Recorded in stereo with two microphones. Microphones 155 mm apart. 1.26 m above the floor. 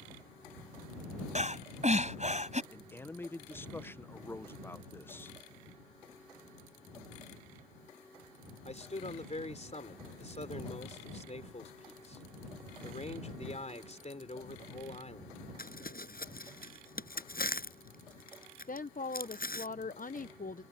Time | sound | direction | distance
1.4 | breathing | 50° right (ahead or behind) | ?
2.7 | a man speaking | 15° left (ahead or behind) | ?
8.7 | a man speaking | 45° left (ahead or behind) | ?
15.6 | crumpling | 70° left (ahead or behind) | ?
18.7 | a woman speaking | 60° left (ahead or behind) | ?